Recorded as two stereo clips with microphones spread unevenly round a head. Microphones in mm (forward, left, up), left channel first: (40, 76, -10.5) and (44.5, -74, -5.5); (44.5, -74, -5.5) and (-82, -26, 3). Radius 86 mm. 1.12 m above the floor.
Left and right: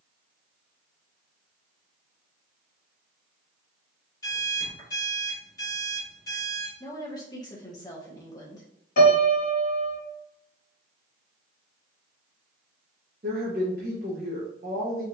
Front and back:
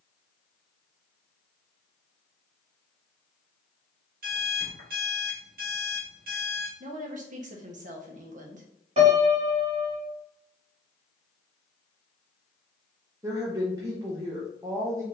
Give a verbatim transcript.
No one ever speaks of himself in England. There have been people here all the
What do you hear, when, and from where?
4.2 s an alarm clock: 160° left, 1.9 m
6.8 s a woman speaking: 155° left, 0.9 m
9.0 s a piano: 115° left, 1.6 m
13.2 s a woman speaking: 135° right, 1.0 m